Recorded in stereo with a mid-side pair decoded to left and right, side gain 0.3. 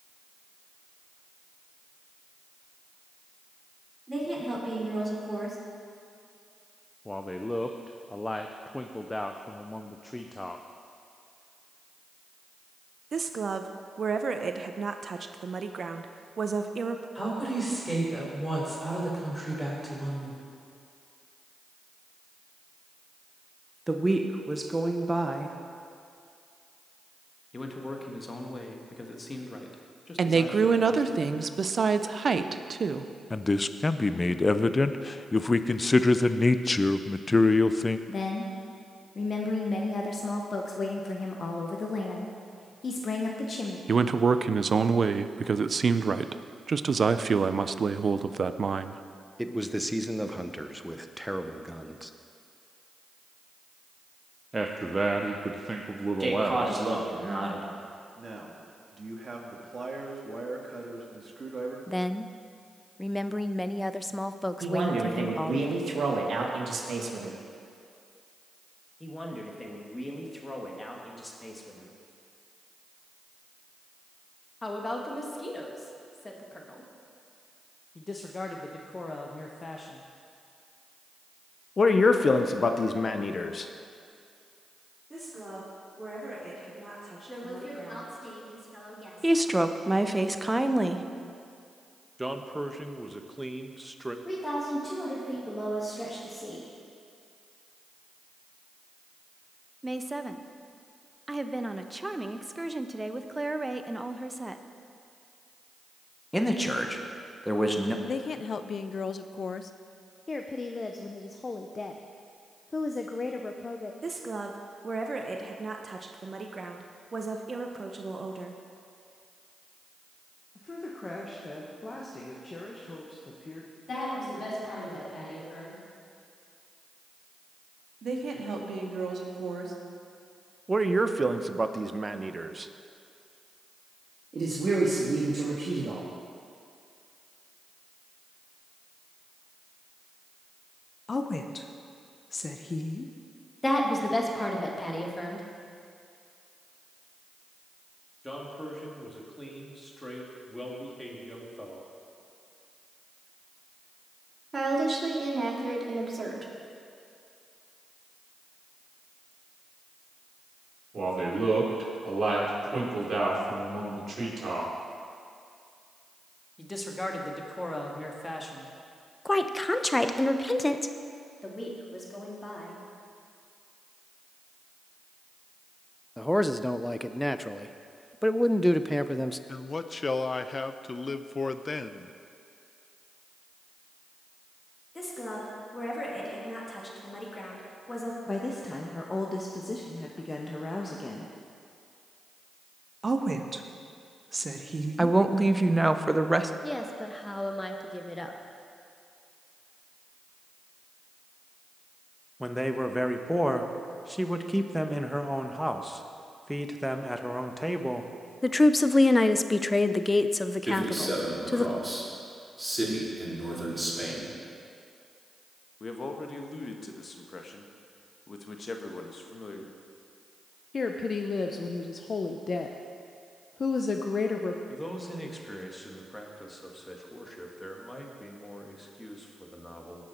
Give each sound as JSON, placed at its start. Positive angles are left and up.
{"t": 4.1, "sound": "a woman speaking", "azimuth_deg": -20, "distance_m": 4.5}
{"t": 7.0, "sound": "a man speaking", "azimuth_deg": 25, "distance_m": 0.6}
{"t": 13.1, "sound": "a woman speaking", "azimuth_deg": -55, "distance_m": 0.6}
{"t": 17.1, "sound": "a woman speaking", "azimuth_deg": 10, "distance_m": 4.5}
{"t": 23.9, "sound": "a woman speaking", "azimuth_deg": -15, "distance_m": 1.0}
{"t": 27.5, "sound": "a man speaking", "azimuth_deg": 40, "distance_m": 1.6}
{"t": 30.2, "sound": "a woman speaking", "azimuth_deg": -50, "distance_m": 0.7}
{"t": 33.3, "sound": "a man speaking", "azimuth_deg": 35, "distance_m": 0.5}
{"t": 38.1, "sound": "a woman speaking", "azimuth_deg": 60, "distance_m": 1.1}
{"t": 43.9, "sound": "a man speaking", "azimuth_deg": -50, "distance_m": 0.5}
{"t": 49.4, "sound": "a man speaking", "azimuth_deg": 0, "distance_m": 0.9}
{"t": 54.5, "sound": "a man speaking", "azimuth_deg": -25, "distance_m": 0.8}
{"t": 56.2, "sound": "a man speaking", "azimuth_deg": -25, "distance_m": 3.0}
{"t": 58.2, "sound": "a man speaking", "azimuth_deg": -35, "distance_m": 2.0}
{"t": 61.9, "sound": "a woman speaking", "azimuth_deg": 20, "distance_m": 0.6}
{"t": 64.6, "sound": "a man speaking", "azimuth_deg": -65, "distance_m": 2.0}
{"t": 69.0, "sound": "a man speaking", "azimuth_deg": 25, "distance_m": 2.5}
{"t": 74.6, "sound": "a woman speaking", "azimuth_deg": 35, "distance_m": 2.0}
{"t": 78.0, "sound": "a man speaking", "azimuth_deg": 45, "distance_m": 0.9}
{"t": 81.8, "sound": "a man speaking", "azimuth_deg": 55, "distance_m": 0.6}
{"t": 85.1, "sound": "a woman speaking", "azimuth_deg": -10, "distance_m": 3.5}
{"t": 87.3, "sound": "a woman speaking", "azimuth_deg": 15, "distance_m": 4.0}
{"t": 89.2, "sound": "a woman speaking", "azimuth_deg": -10, "distance_m": 0.9}
{"t": 92.2, "sound": "a man speaking", "azimuth_deg": -10, "distance_m": 1.1}
{"t": 94.2, "sound": "a woman speaking", "azimuth_deg": 20, "distance_m": 2.5}
{"t": 99.8, "sound": "a woman speaking", "azimuth_deg": -15, "distance_m": 0.8}
{"t": 106.3, "sound": "a man speaking", "azimuth_deg": 10, "distance_m": 1.5}
{"t": 108.0, "sound": "a woman speaking", "azimuth_deg": 65, "distance_m": 0.5}
{"t": 110.3, "sound": "a woman speaking", "azimuth_deg": 45, "distance_m": 0.7}
{"t": 114.0, "sound": "a woman speaking", "azimuth_deg": -40, "distance_m": 0.9}
{"t": 120.5, "sound": "a man speaking", "azimuth_deg": 40, "distance_m": 1.5}
{"t": 123.9, "sound": "a woman speaking", "azimuth_deg": 65, "distance_m": 4.5}
{"t": 128.0, "sound": "a woman speaking", "azimuth_deg": -65, "distance_m": 1.9}
{"t": 130.7, "sound": "a man speaking", "azimuth_deg": -30, "distance_m": 0.8}
{"t": 134.3, "sound": "a man speaking", "azimuth_deg": -50, "distance_m": 1.7}
{"t": 141.1, "sound": "a woman speaking", "azimuth_deg": 45, "distance_m": 0.8}
{"t": 143.6, "sound": "a woman speaking", "azimuth_deg": 30, "distance_m": 2.0}
{"t": 148.2, "sound": "a man speaking", "azimuth_deg": 15, "distance_m": 3.0}
{"t": 154.5, "sound": "a woman speaking", "azimuth_deg": -35, "distance_m": 2.5}
{"t": 160.9, "sound": "a man speaking", "azimuth_deg": -50, "distance_m": 4.0}
{"t": 166.6, "sound": "a man speaking", "azimuth_deg": 30, "distance_m": 2.0}
{"t": 169.2, "sound": "a woman speaking", "azimuth_deg": 25, "distance_m": 0.8}
{"t": 171.4, "sound": "a woman speaking", "azimuth_deg": 25, "distance_m": 3.0}
{"t": 176.2, "sound": "a man speaking", "azimuth_deg": 15, "distance_m": 0.5}
{"t": 179.5, "sound": "a man speaking", "azimuth_deg": 45, "distance_m": 0.6}
{"t": 184.9, "sound": "a woman speaking", "azimuth_deg": 30, "distance_m": 2.5}
{"t": 188.3, "sound": "a woman speaking", "azimuth_deg": 40, "distance_m": 1.1}
{"t": 193.0, "sound": "a woman speaking", "azimuth_deg": -35, "distance_m": 1.3}
{"t": 195.0, "sound": "a woman speaking", "azimuth_deg": -15, "distance_m": 0.8}
{"t": 196.6, "sound": "a woman speaking", "azimuth_deg": 20, "distance_m": 1.1}
{"t": 202.4, "sound": "a man speaking", "azimuth_deg": 5, "distance_m": 1.1}
{"t": 208.4, "sound": "a woman speaking", "azimuth_deg": 30, "distance_m": 0.6}
{"t": 210.7, "sound": "a man speaking", "azimuth_deg": -5, "distance_m": 4.0}
{"t": 215.8, "sound": "a man speaking", "azimuth_deg": 55, "distance_m": 1.3}
{"t": 220.7, "sound": "a woman speaking", "azimuth_deg": 55, "distance_m": 0.6}
{"t": 224.7, "sound": "a man speaking", "azimuth_deg": 20, "distance_m": 2.0}